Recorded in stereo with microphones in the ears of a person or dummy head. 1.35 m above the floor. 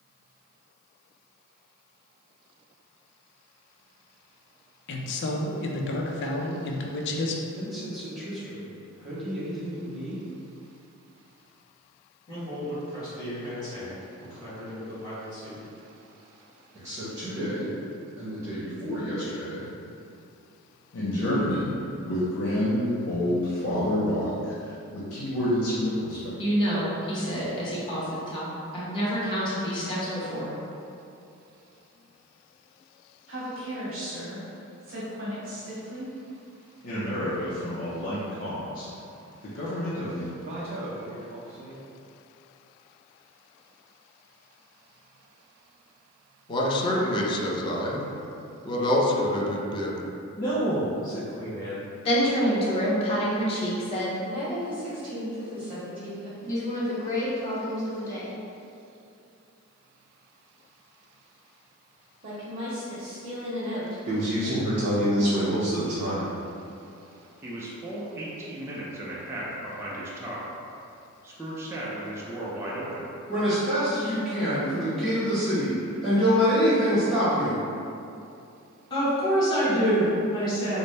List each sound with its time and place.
4.9 s a man speaking: 65° left (ahead or behind), 0.5 m
7.5 s a man speaking: centre (ahead or behind), 1.1 m
12.3 s a man speaking: 25° left (ahead or behind), 1.7 m
16.7 s a man speaking: 20° right (ahead or behind), 1.4 m
20.9 s a man speaking: 85° left, 0.8 m
26.4 s a woman speaking: 30° left (ahead or behind), 1.3 m
33.3 s a woman speaking: 60° right (ahead or behind), 1.0 m
36.8 s a man speaking: 50° left (ahead or behind), 0.6 m
40.4 s a man speaking: 40° right (ahead or behind), 0.6 m
46.5 s a man speaking: 25° left (ahead or behind), 0.5 m
50.4 s a man speaking: 20° left (ahead or behind), 0.6 m
52.0 s a woman speaking: 35° left (ahead or behind), 1.1 m
54.2 s a woman speaking: 10° right (ahead or behind), 1.8 m
56.4 s a woman speaking: 20° left (ahead or behind), 1.4 m
62.2 s a woman speaking: 40° right (ahead or behind), 0.8 m
64.1 s a man speaking: 40° right (ahead or behind), 0.7 m
67.4 s a man speaking: 15° right (ahead or behind), 0.5 m
73.3 s a man speaking: centre (ahead or behind), 0.9 m
78.9 s a woman speaking: 25° left (ahead or behind), 1.2 m